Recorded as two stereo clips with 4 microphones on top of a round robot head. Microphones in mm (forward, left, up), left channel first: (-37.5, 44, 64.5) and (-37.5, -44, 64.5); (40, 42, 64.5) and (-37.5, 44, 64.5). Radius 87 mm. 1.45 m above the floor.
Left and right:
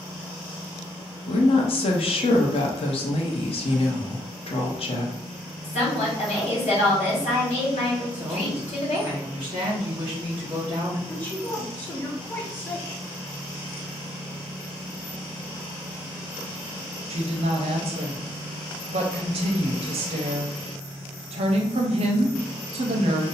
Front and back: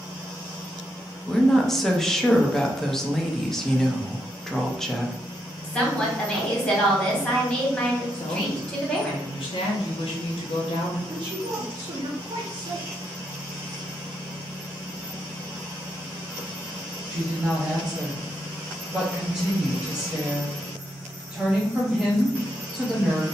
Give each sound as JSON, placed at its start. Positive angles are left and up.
{"t": 1.3, "sound": "a woman speaking", "azimuth_deg": 85, "distance_m": 0.7}
{"t": 5.6, "sound": "a woman speaking", "azimuth_deg": 80, "distance_m": 1.4}
{"t": 8.1, "sound": "a woman speaking", "azimuth_deg": -15, "distance_m": 0.7}
{"t": 11.1, "sound": "a woman speaking", "azimuth_deg": 160, "distance_m": 0.6}
{"t": 17.1, "sound": "a woman speaking", "azimuth_deg": -100, "distance_m": 0.6}